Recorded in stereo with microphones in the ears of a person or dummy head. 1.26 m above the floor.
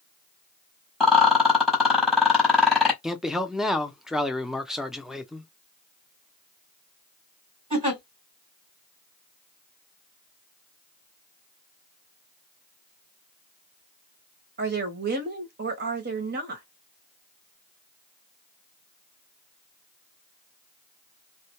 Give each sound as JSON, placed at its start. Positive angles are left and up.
{"t": 1.0, "sound": "a rattle", "side_deg": -5, "distance_m": 1.3}
{"t": 3.0, "sound": "a man speaking", "side_deg": 0, "distance_m": 0.6}
{"t": 7.7, "sound": "a giggle", "side_deg": -25, "distance_m": 1.6}
{"t": 14.6, "sound": "a woman speaking", "side_deg": -45, "distance_m": 0.9}